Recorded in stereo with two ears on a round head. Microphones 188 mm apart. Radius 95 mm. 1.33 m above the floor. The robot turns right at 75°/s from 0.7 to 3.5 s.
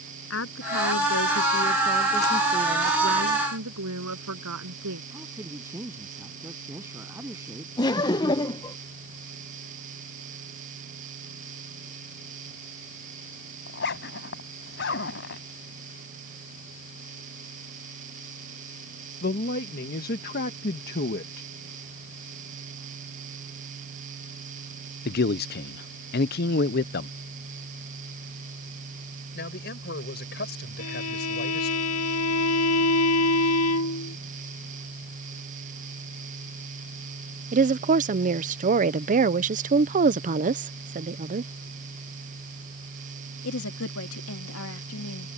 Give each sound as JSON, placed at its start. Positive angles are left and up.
{"t": 0.3, "sound": "a woman speaking", "azimuth_deg": 65}
{"t": 5.1, "sound": "a man speaking", "side_deg": -15}
{"t": 7.8, "sound": "laughter", "side_deg": 20}
{"t": 13.7, "sound": "a zipper", "side_deg": 55}
{"t": 19.2, "sound": "a man speaking", "side_deg": 45}
{"t": 25.1, "sound": "a man speaking", "side_deg": 45}
{"t": 29.4, "sound": "a man speaking", "side_deg": 50}
{"t": 30.8, "sound": "a violin", "side_deg": 75}
{"t": 37.5, "sound": "a woman speaking", "side_deg": -40}
{"t": 43.4, "sound": "a woman speaking", "side_deg": 80}